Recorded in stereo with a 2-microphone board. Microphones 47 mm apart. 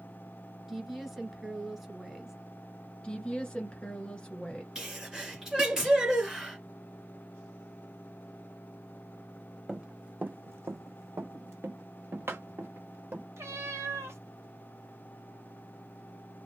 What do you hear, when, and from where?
0.7 s a woman speaking: 5° right (ahead or behind), 1.1 m
3.0 s a woman speaking: 20° left (ahead or behind), 1.4 m
4.8 s a sneeze: 15° right (ahead or behind), 1.9 m
9.7 s running footsteps: 15° right (ahead or behind), 0.6 m; by 13.3 s 50° right (ahead or behind), 1.5 m
13.4 s a cat meowing: 80° right, 0.6 m